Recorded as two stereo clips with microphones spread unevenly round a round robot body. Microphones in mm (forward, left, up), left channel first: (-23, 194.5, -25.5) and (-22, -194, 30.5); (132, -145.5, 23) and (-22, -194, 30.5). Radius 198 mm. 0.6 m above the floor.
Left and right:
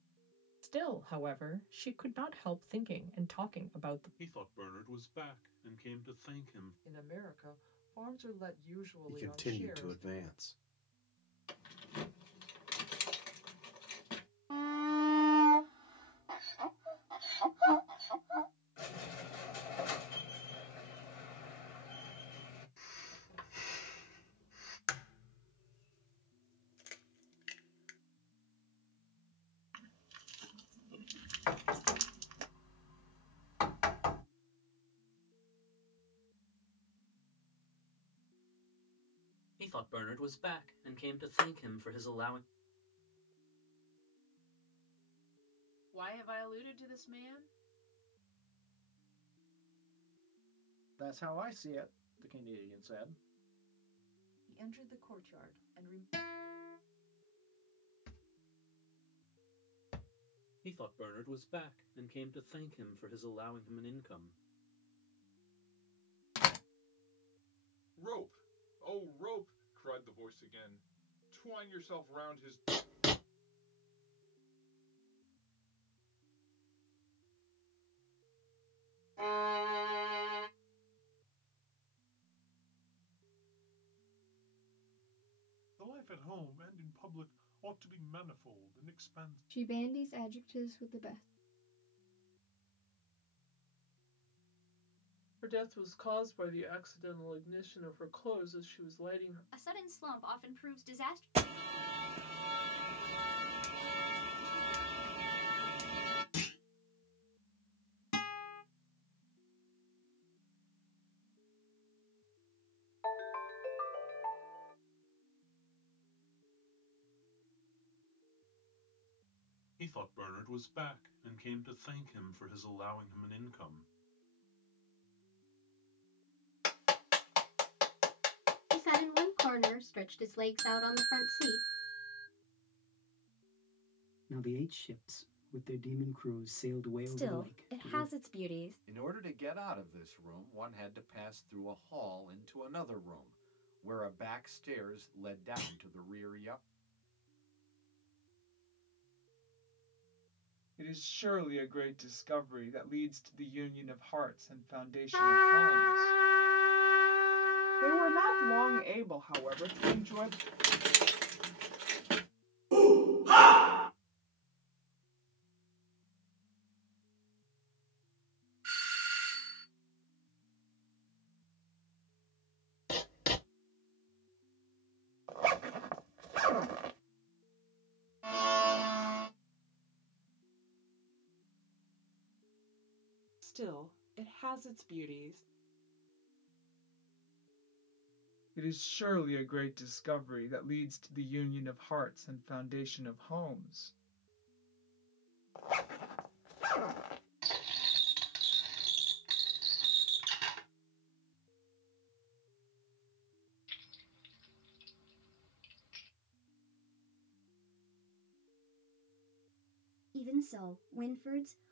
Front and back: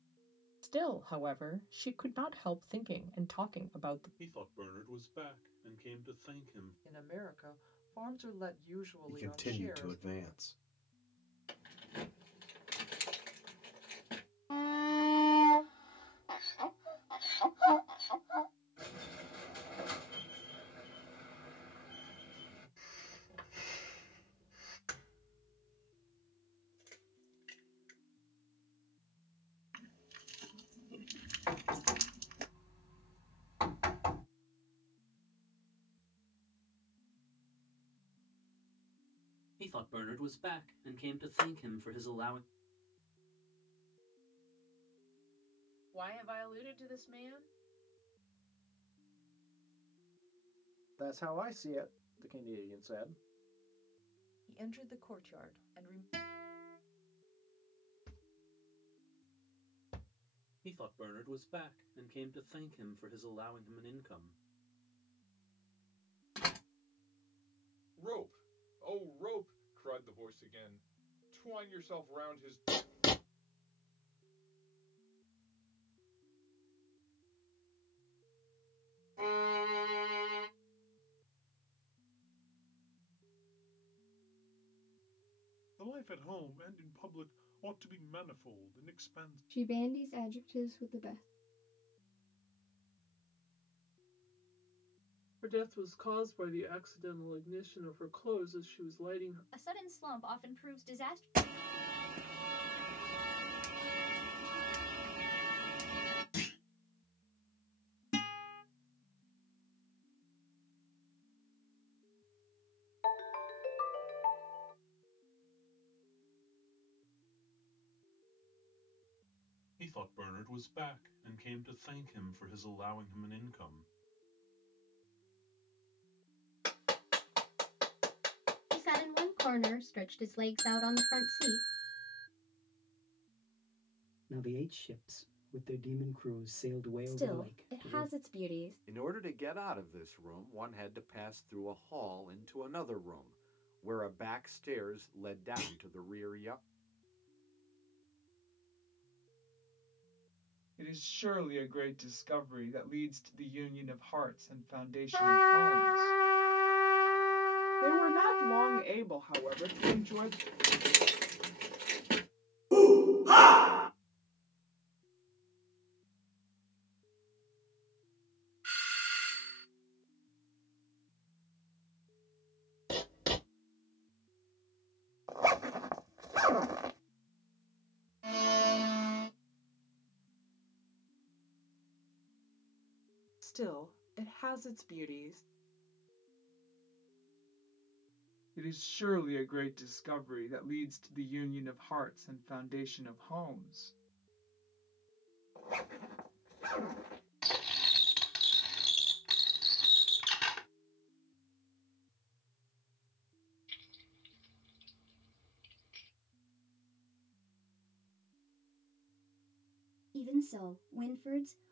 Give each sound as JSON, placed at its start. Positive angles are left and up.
{"t": 0.6, "sound": "a woman speaking", "azimuth_deg": -100, "distance_m": 0.8}
{"t": 4.2, "sound": "a man speaking", "azimuth_deg": 125, "distance_m": 1.0}
{"t": 6.8, "sound": "a woman speaking", "azimuth_deg": -85, "distance_m": 1.2}
{"t": 9.1, "sound": "a man speaking", "azimuth_deg": 30, "distance_m": 0.7}
{"t": 11.5, "sound": "keys jangling", "azimuth_deg": 55, "distance_m": 1.4}
{"t": 14.5, "sound": "a shout", "azimuth_deg": -5, "distance_m": 0.6}
{"t": 18.8, "sound": "a squeak", "azimuth_deg": 100, "distance_m": 1.2}
{"t": 22.8, "sound": "breathing", "azimuth_deg": 105, "distance_m": 1.4}
{"t": 24.9, "sound": "a crack", "azimuth_deg": 110, "distance_m": 0.6}
{"t": 29.7, "sound": "crushing", "azimuth_deg": -140, "distance_m": 0.8}
{"t": 31.5, "sound": "knocking", "azimuth_deg": 120, "distance_m": 1.5}
{"t": 39.6, "sound": "a man speaking", "azimuth_deg": 125, "distance_m": 1.5}
{"t": 41.4, "sound": "a clap", "azimuth_deg": 75, "distance_m": 1.3}
{"t": 45.9, "sound": "a woman speaking", "azimuth_deg": 100, "distance_m": 1.6}
{"t": 51.0, "sound": "a man speaking", "azimuth_deg": -115, "distance_m": 0.6}
{"t": 54.5, "sound": "a woman speaking", "azimuth_deg": -70, "distance_m": 1.1}
{"t": 56.1, "sound": "a guitar", "azimuth_deg": 155, "distance_m": 0.9}
{"t": 58.1, "sound": "a thud", "azimuth_deg": 85, "distance_m": 1.2}
{"t": 60.6, "sound": "a man speaking", "azimuth_deg": 115, "distance_m": 1.1}
{"t": 66.3, "sound": "a door slam", "azimuth_deg": 105, "distance_m": 0.5}
{"t": 68.0, "sound": "a man speaking", "azimuth_deg": 125, "distance_m": 1.8}
{"t": 72.7, "sound": "writing", "azimuth_deg": 15, "distance_m": 0.7}
{"t": 79.2, "sound": "a violin", "azimuth_deg": -165, "distance_m": 1.2}
{"t": 85.8, "sound": "a man speaking", "azimuth_deg": -10, "distance_m": 0.8}
{"t": 89.5, "sound": "a woman speaking", "azimuth_deg": 35, "distance_m": 1.2}
{"t": 95.4, "sound": "a woman speaking", "azimuth_deg": 120, "distance_m": 1.4}
{"t": 99.5, "sound": "a woman speaking", "azimuth_deg": 60, "distance_m": 0.9}
{"t": 101.3, "sound": "an alarm", "azimuth_deg": -170, "distance_m": 0.6}
{"t": 106.3, "sound": "a clunk", "azimuth_deg": 40, "distance_m": 0.8}
{"t": 108.1, "sound": "a guitar", "azimuth_deg": 45, "distance_m": 1.1}
{"t": 113.0, "sound": "a ringtone", "azimuth_deg": 15, "distance_m": 0.5}
{"t": 119.8, "sound": "a man speaking", "azimuth_deg": 80, "distance_m": 1.6}
{"t": 126.6, "sound": "a clap", "azimuth_deg": 95, "distance_m": 1.2}
{"t": 128.7, "sound": "a woman speaking", "azimuth_deg": 60, "distance_m": 0.9}
{"t": 130.6, "sound": "a buzzer", "azimuth_deg": -125, "distance_m": 0.6}
{"t": 134.3, "sound": "a man speaking", "azimuth_deg": 145, "distance_m": 1.5}
{"t": 137.1, "sound": "a woman speaking", "azimuth_deg": 160, "distance_m": 0.5}
{"t": 138.9, "sound": "a man speaking", "azimuth_deg": -90, "distance_m": 0.9}
{"t": 145.6, "sound": "a clunk", "azimuth_deg": 25, "distance_m": 0.8}
{"t": 150.8, "sound": "a woman speaking", "azimuth_deg": -165, "distance_m": 1.3}
{"t": 155.1, "sound": "a trumpet", "azimuth_deg": 65, "distance_m": 0.7}
{"t": 157.8, "sound": "a woman speaking", "azimuth_deg": -175, "distance_m": 0.8}
{"t": 159.3, "sound": "keys jangling", "azimuth_deg": -150, "distance_m": 0.8}
{"t": 162.7, "sound": "a shout", "azimuth_deg": -95, "distance_m": 0.8}
{"t": 168.6, "sound": "a doorbell", "azimuth_deg": -55, "distance_m": 1.3}
{"t": 172.9, "sound": "writing", "azimuth_deg": 135, "distance_m": 1.5}
{"t": 175.3, "sound": "a zipper", "azimuth_deg": -90, "distance_m": 0.7}
{"t": 178.2, "sound": "a blender", "azimuth_deg": -175, "distance_m": 0.7}
{"t": 183.4, "sound": "a woman speaking", "azimuth_deg": -15, "distance_m": 0.8}
{"t": 188.6, "sound": "a woman speaking", "azimuth_deg": 105, "distance_m": 0.8}
{"t": 195.6, "sound": "a zipper", "azimuth_deg": 65, "distance_m": 0.6}
{"t": 197.4, "sound": "cutlery clinking", "azimuth_deg": -70, "distance_m": 0.9}
{"t": 203.7, "sound": "keys jangling", "azimuth_deg": 125, "distance_m": 1.4}
{"t": 210.1, "sound": "a woman speaking", "azimuth_deg": -155, "distance_m": 0.7}